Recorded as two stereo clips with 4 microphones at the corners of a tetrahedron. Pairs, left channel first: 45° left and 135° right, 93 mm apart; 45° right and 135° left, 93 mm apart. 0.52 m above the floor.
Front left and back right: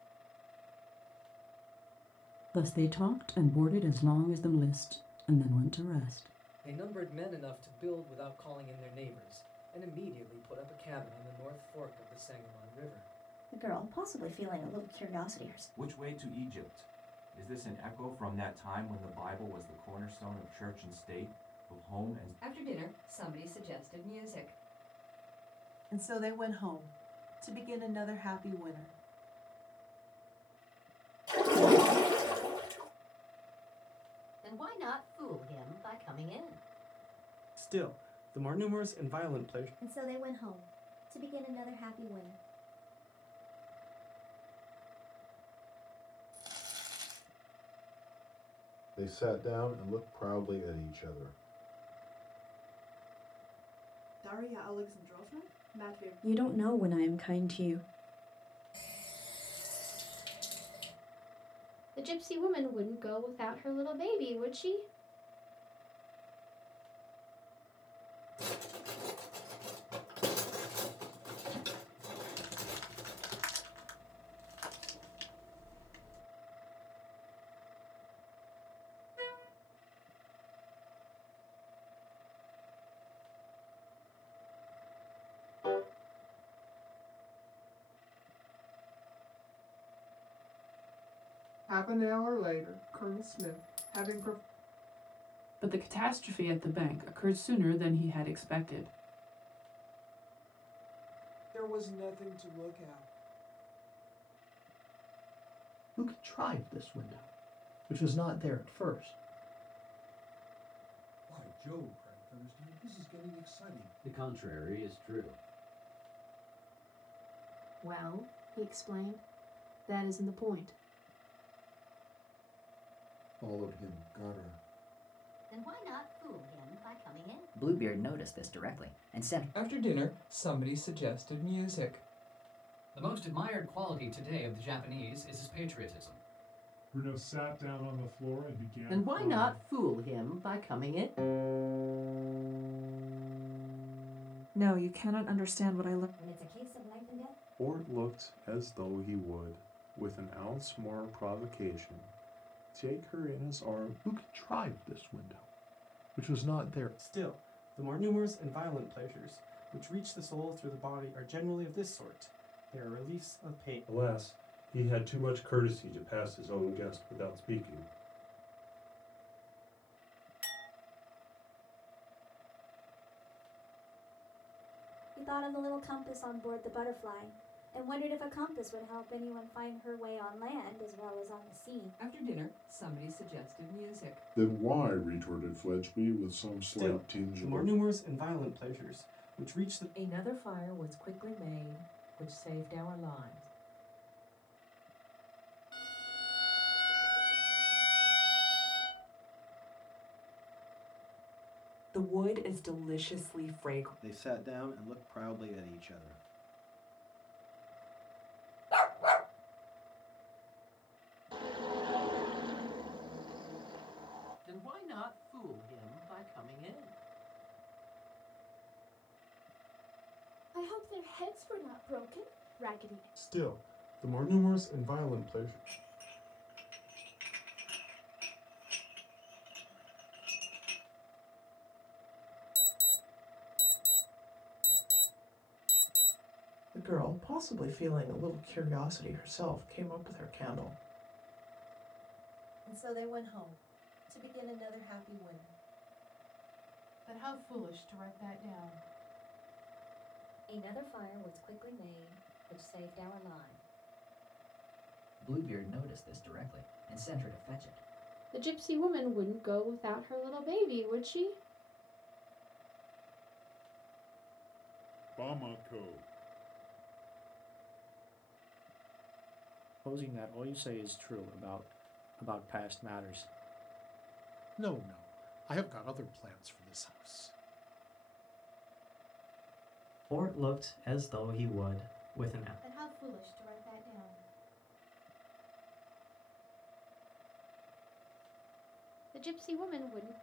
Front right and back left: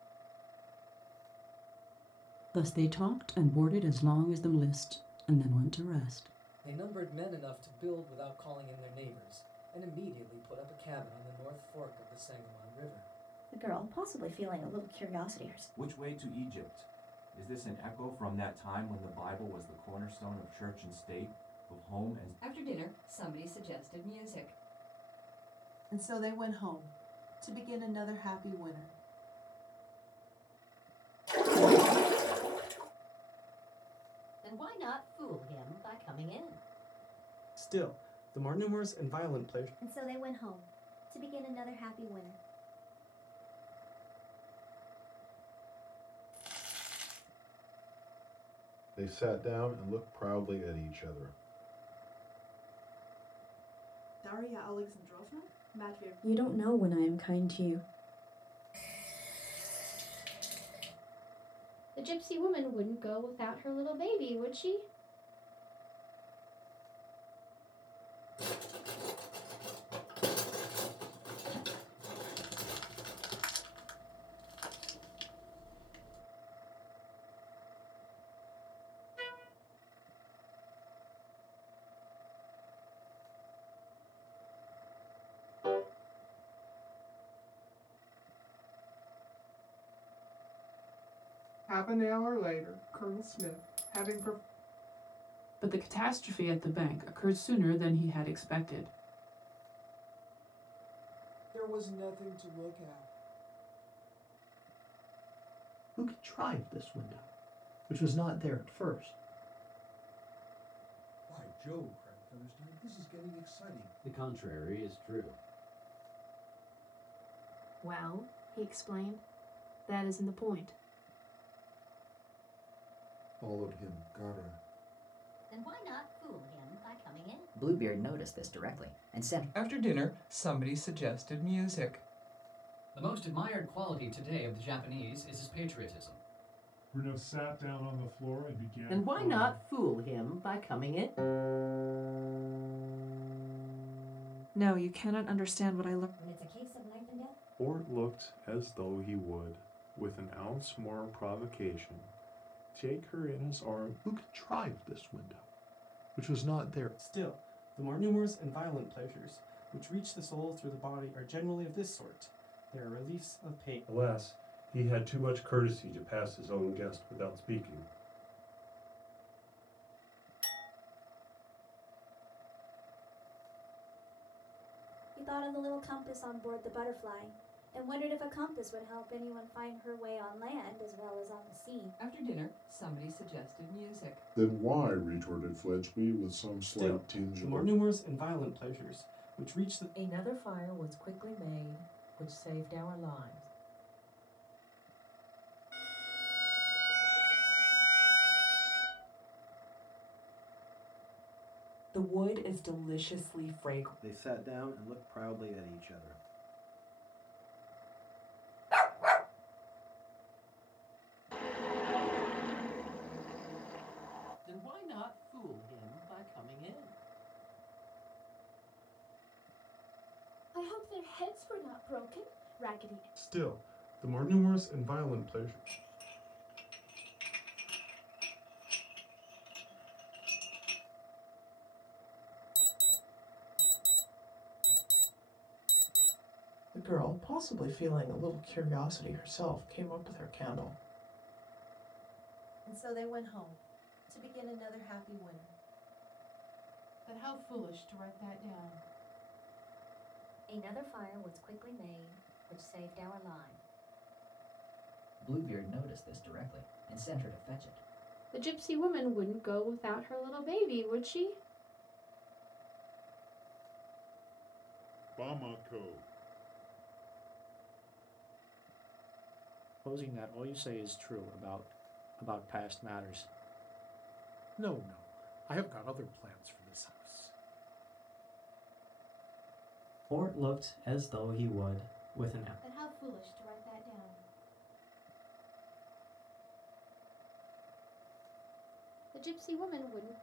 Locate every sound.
2.5 s a woman speaking: 35° left, 0.6 m
6.6 s a man speaking: 120° left, 1.8 m
13.5 s a woman speaking: 80° left, 1.6 m
15.8 s a man speaking: 55° right, 3.5 m
22.4 s a woman speaking: 55° right, 3 m
25.9 s a woman speaking: 160° left, 1.2 m
31.3 s a splash: 90° right, 4 m
34.4 s a woman speaking: 50° right, 3 m
37.6 s a man speaking: 75° right, 1.1 m
39.8 s a woman speaking: 105° right, 1.0 m
46.3 s crumpling: 150° right, 1.2 m
49.0 s a man speaking: 60° left, 2 m
54.2 s a woman speaking: 90° right, 4 m
56.2 s a woman speaking: 35° right, 1.0 m
58.7 s a running tap: 60° left, 1.5 m
62.0 s a woman speaking: 45° right, 1.6 m
68.4 s a drawer: 80° right, 3 m
72.4 s crumpling: 75° right, 1.7 m
79.2 s a trumpet: 130° right, 0.8 m
85.6 s a piano: 90° left, 1.3 m
91.7 s a woman speaking: 100° right, 2.5 m
93.4 s a clink: 75° left, 2 m
95.6 s a woman speaking: 80° right, 1.6 m
101.5 s a woman speaking: 125° left, 1.8 m
106.0 s a man speaking: 20° left, 1.3 m
111.3 s a man speaking: 95° right, 3 m
114.0 s a man speaking: 80° right, 1.7 m
117.8 s a woman speaking: 100° right, 1.7 m
123.4 s a man speaking: 40° left, 1.2 m
125.5 s a woman speaking: 75° right, 3 m
127.5 s a man speaking: 100° left, 1.0 m
129.6 s a woman speaking: 45° left, 1.9 m
132.9 s a man speaking: 65° right, 4.5 m
136.9 s a man speaking: 90° right, 3 m
138.9 s a woman speaking: 95° right, 0.8 m
141.2 s a guitar: 60° right, 1.4 m
144.6 s a woman speaking: 150° right, 0.8 m
146.2 s a woman speaking: 70° right, 2.5 m
147.6 s a man speaking: 105° right, 1.0 m
154.1 s a man speaking: 25° left, 0.6 m
157.0 s a man speaking: 85° right, 3 m
163.9 s a man speaking: 90° left, 1.5 m
170.4 s a clink: 70° right, 4 m
175.2 s a woman speaking: 95° left, 2.5 m
182.0 s a woman speaking: 75° right, 2.5 m
184.4 s a man speaking: 100° left, 1.5 m
186.6 s a man speaking: 80° right, 3 m
189.9 s a woman speaking: 15° right, 1.7 m
195.7 s a violin: 15° left, 1.1 m
201.9 s a woman speaking: 45° right, 2 m
204.0 s a man speaking: 135° left, 1.1 m
208.7 s a dog barking: 40° left, 1.1 m
211.3 s a whoosh: 120° right, 0.6 m
214.5 s a woman speaking: 50° right, 3.5 m
220.5 s a woman speaking: 85° right, 3 m
223.2 s a man speaking: 60° left, 2.5 m
225.7 s dishes clattering: 70° right, 2.5 m
232.6 s an alarm: 10° right, 1.1 m
236.7 s a woman speaking: 80° right, 2 m
242.7 s a woman speaking: 90° right, 2.5 m
247.1 s a woman speaking: 60° right, 4 m
250.5 s a woman speaking: 70° left, 2.5 m
255.2 s a man speaking: 75° right, 4 m
258.3 s a woman speaking: 95° right, 1.3 m
265.2 s a man speaking: 75° left, 0.7 m
269.9 s a man speaking: 175° right, 0.6 m
274.6 s a man speaking: 125° left, 0.6 m
280.1 s a man speaking: 125° left, 2 m
282.6 s a woman speaking: 75° right, 3 m
289.1 s a woman speaking: 30° right, 0.8 m